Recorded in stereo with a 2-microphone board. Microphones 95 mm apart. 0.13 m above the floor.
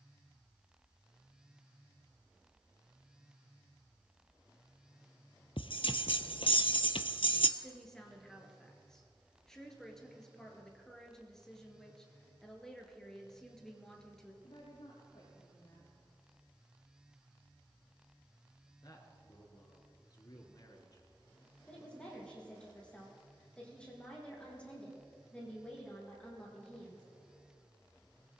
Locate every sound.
5.6 s a bell: 70° left (ahead or behind), 0.6 m
7.6 s a woman speaking: 5° left (ahead or behind), 2.5 m
14.4 s a woman speaking: 55° left (ahead or behind), 5.5 m
18.8 s a man speaking: 45° left (ahead or behind), 2 m
21.7 s a woman speaking: 15° left (ahead or behind), 5 m